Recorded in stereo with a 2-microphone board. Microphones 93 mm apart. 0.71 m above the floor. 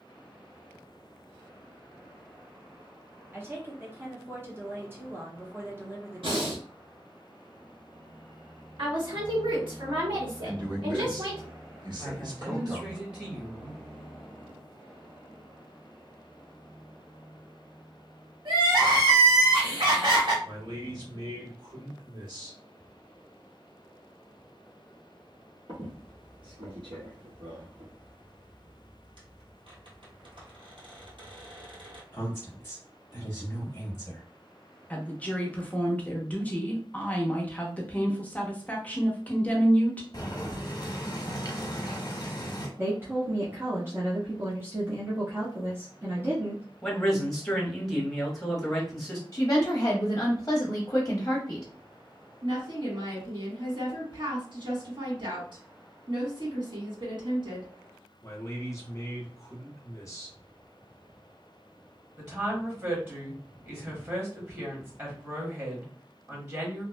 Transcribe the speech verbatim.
I take it they can't afford to delay too long before they deliver the goods. I was hunting roots for my medicine. And doing and this, just wait. He said his coat demonstrated to you. My lady's maid couldn't miss. Sneaky check. Constance, that is no answer. Had the jury performed their duty, I might have the painful satisfaction of condemning you to... They told me at college that other people understood the integral calculus, and I didn't. When risen, stir an Indian meal till of the right consistency. She bent her head with an unpleasantly quickened heartbeat. Nothing, in my opinion, has ever passed to justify doubt. No secrecy has been attempted. My lady's maid couldn't miss. The time referred to is her first appearance at Roe Head on January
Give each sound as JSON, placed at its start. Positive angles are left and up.
{"t": 3.3, "sound": "a woman speaking", "side_deg": -25, "distance_m": 0.8}
{"t": 6.2, "sound": "breathing", "side_deg": -70, "distance_m": 1.7}
{"t": 8.8, "sound": "a woman speaking", "side_deg": -65, "distance_m": 1.6}
{"t": 10.4, "sound": "a man speaking", "side_deg": -50, "distance_m": 1.3}
{"t": 12.0, "sound": "a man speaking", "side_deg": -15, "distance_m": 1.1}
{"t": 18.4, "sound": "crying", "side_deg": -60, "distance_m": 1.2}
{"t": 20.4, "sound": "a man speaking", "side_deg": -50, "distance_m": 1.7}
{"t": 25.7, "sound": "a squeak", "side_deg": -65, "distance_m": 1.5}
{"t": 32.1, "sound": "a woman speaking", "side_deg": 25, "distance_m": 1.0}
{"t": 34.9, "sound": "a woman speaking", "side_deg": 15, "distance_m": 0.6}
{"t": 40.1, "sound": "boiling", "side_deg": 45, "distance_m": 0.7}
{"t": 42.8, "sound": "a woman speaking", "side_deg": -25, "distance_m": 1.0}
{"t": 46.8, "sound": "a man speaking", "side_deg": 5, "distance_m": 1.1}
{"t": 49.3, "sound": "a woman speaking", "side_deg": 25, "distance_m": 0.7}
{"t": 52.4, "sound": "a woman speaking", "side_deg": -60, "distance_m": 1.4}
{"t": 58.2, "sound": "a man speaking", "side_deg": 35, "distance_m": 0.9}
{"t": 62.2, "sound": "a woman speaking", "side_deg": -30, "distance_m": 1.1}